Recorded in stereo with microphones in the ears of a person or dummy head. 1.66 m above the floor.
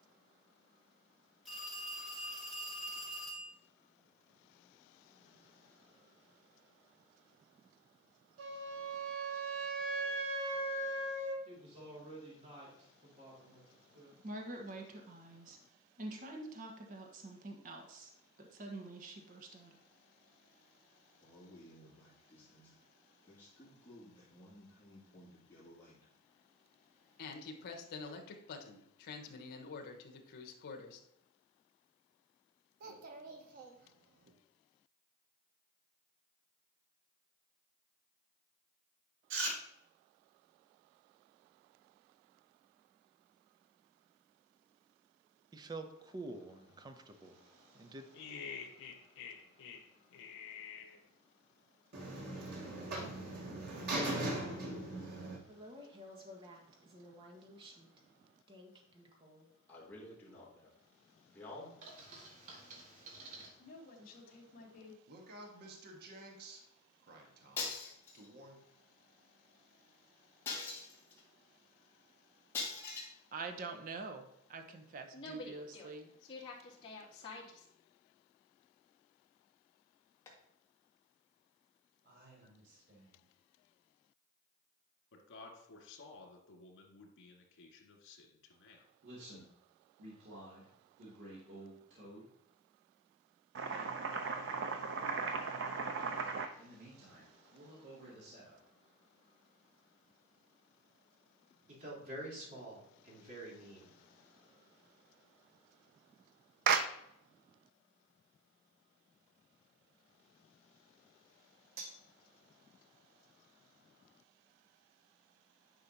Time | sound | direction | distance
1.4 | a phone ringing | centre (ahead or behind) | 2.5 m
8.4 | a flute | 80° right | 1.3 m
11.4 | a man speaking | 40° right (ahead or behind) | 2.5 m
14.2 | a woman speaking | 50° right (ahead or behind) | 1.4 m
21.2 | a man speaking | 20° left (ahead or behind) | 2.5 m
27.2 | a man speaking | 65° left (ahead or behind) | 1.3 m
32.8 | a child speaking | 50° right (ahead or behind) | 1.1 m
39.3 | chewing | 85° right | 2.5 m
45.5 | a man speaking | 25° right (ahead or behind) | 0.7 m
48.1 | laughter | 80° left | 1.0 m
51.9 | a buzzer | 55° right (ahead or behind) | 1.4 m
55.5 | a woman speaking | 30° right (ahead or behind) | 1.7 m
59.7 | a man speaking | 10° left (ahead or behind) | 3 m
61.8 | a bird | 50° right (ahead or behind) | 2 m
63.6 | a woman speaking | 55° left (ahead or behind) | 3 m
65.1 | a man speaking | 65° right (ahead or behind) | 1.4 m
67.6 | breaking glass | 15° left (ahead or behind) | 2.5 m
73.3 | a woman speaking | 50° right (ahead or behind) | 0.9 m
75.1 | a woman speaking | 30° left (ahead or behind) | 3 m
80.3 | tapping | 15° left (ahead or behind) | 1.9 m
82.0 | a man speaking | 65° right (ahead or behind) | 4.5 m
85.1 | a man speaking | 75° left (ahead or behind) | 2 m
89.0 | a man speaking | 70° right (ahead or behind) | 2.5 m
93.5 | chopping | 70° right (ahead or behind) | 0.7 m
96.6 | a man speaking | 65° right (ahead or behind) | 2 m
101.7 | a man speaking | 55° right (ahead or behind) | 3.5 m
106.7 | a clap | 55° right (ahead or behind) | 0.6 m
111.8 | cutlery clinking | 55° right (ahead or behind) | 1.4 m